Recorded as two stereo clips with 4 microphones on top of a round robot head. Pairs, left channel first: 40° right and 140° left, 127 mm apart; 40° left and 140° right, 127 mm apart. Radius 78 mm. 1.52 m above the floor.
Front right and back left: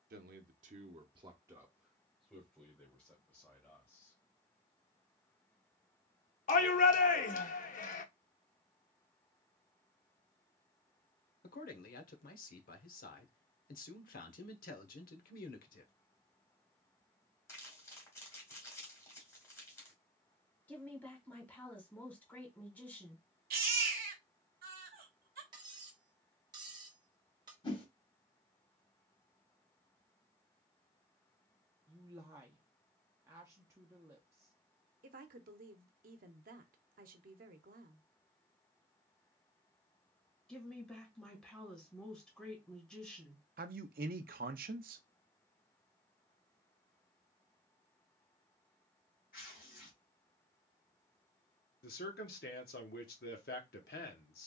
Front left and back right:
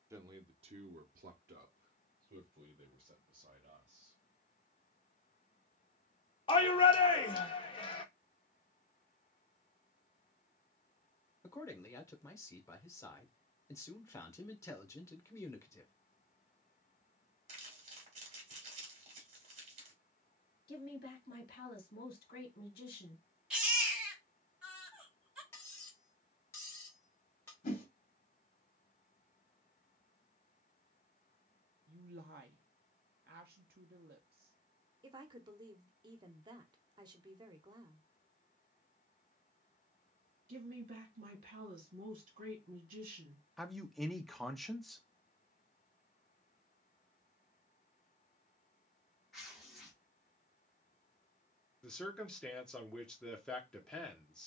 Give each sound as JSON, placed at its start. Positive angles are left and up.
{"t": 0.1, "sound": "a man speaking", "azimuth_deg": 150, "distance_m": 0.7}
{"t": 6.5, "sound": "a shout", "azimuth_deg": -15, "distance_m": 0.7}
{"t": 11.4, "sound": "a man speaking", "azimuth_deg": -30, "distance_m": 0.9}
{"t": 17.5, "sound": "crumpling", "azimuth_deg": -105, "distance_m": 2.0}
{"t": 20.7, "sound": "a woman speaking", "azimuth_deg": 40, "distance_m": 1.5}
{"t": 23.5, "sound": "a baby crying", "azimuth_deg": 135, "distance_m": 1.1}
{"t": 25.5, "sound": "cutlery clinking", "azimuth_deg": 100, "distance_m": 0.8}
{"t": 27.6, "sound": "a whoosh", "azimuth_deg": 15, "distance_m": 1.8}
{"t": 31.9, "sound": "a woman speaking", "azimuth_deg": -150, "distance_m": 0.5}
{"t": 35.0, "sound": "a woman speaking", "azimuth_deg": 160, "distance_m": 0.7}
{"t": 40.5, "sound": "a woman speaking", "azimuth_deg": -120, "distance_m": 1.8}
{"t": 43.6, "sound": "a man speaking", "azimuth_deg": 130, "distance_m": 0.5}
{"t": 49.3, "sound": "tearing paper", "azimuth_deg": -55, "distance_m": 2.0}
{"t": 51.8, "sound": "a man speaking", "azimuth_deg": -45, "distance_m": 1.0}